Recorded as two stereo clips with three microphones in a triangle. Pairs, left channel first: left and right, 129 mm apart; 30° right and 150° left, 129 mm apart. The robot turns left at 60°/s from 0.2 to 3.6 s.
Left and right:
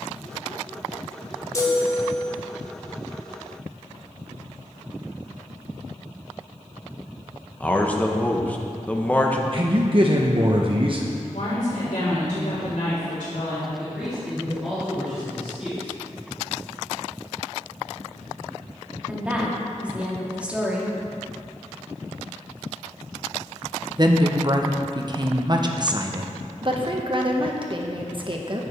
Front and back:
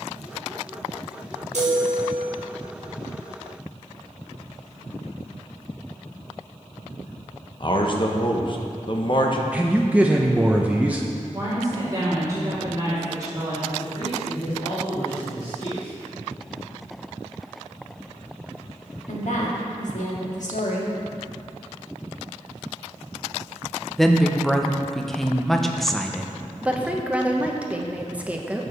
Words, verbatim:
Ours the host, the margin. Can you get any more of these? One is cut down and took out the knife which fell out of the priest into all which is a dispute. And that is the end of the story. Then Big Brother became much excited. But Frank rather liked being made the scapegoat.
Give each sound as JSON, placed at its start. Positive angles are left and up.
{"t": 1.5, "sound": "a chime", "azimuth_deg": 150, "distance_m": 1.2}
{"t": 7.6, "sound": "a man speaking", "azimuth_deg": 10, "distance_m": 0.9}
{"t": 9.5, "sound": "a man speaking", "azimuth_deg": -130, "distance_m": 0.6}
{"t": 11.3, "sound": "a woman speaking", "azimuth_deg": 90, "distance_m": 3.5}
{"t": 13.8, "sound": "a man speaking", "azimuth_deg": -5, "distance_m": 2.5}
{"t": 19.1, "sound": "a woman speaking", "azimuth_deg": -10, "distance_m": 1.7}
{"t": 24.0, "sound": "a woman speaking", "azimuth_deg": -115, "distance_m": 0.7}
{"t": 26.6, "sound": "a woman speaking", "azimuth_deg": -130, "distance_m": 0.9}